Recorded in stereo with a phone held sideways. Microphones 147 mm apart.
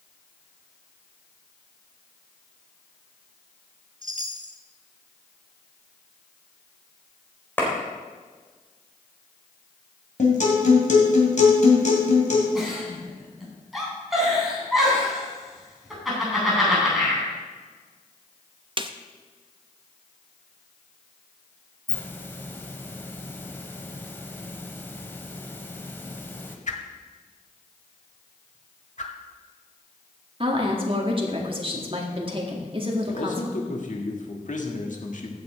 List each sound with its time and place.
4.0 s a chime: 60° right (ahead or behind), 1.0 m
7.6 s a clap: 15° left (ahead or behind), 2.5 m
10.2 s a guitar: 60° left (ahead or behind), 2.5 m
12.6 s a giggle: centre (ahead or behind), 4 m
18.8 s a snare drum: 35° right (ahead or behind), 0.6 m
21.9 s a hiss: 15° left (ahead or behind), 1.1 m
26.7 s a whoosh: 55° left (ahead or behind), 1.1 m
30.4 s a woman speaking: 40° right (ahead or behind), 1.8 m
33.1 s a man speaking: 60° left (ahead or behind), 1.6 m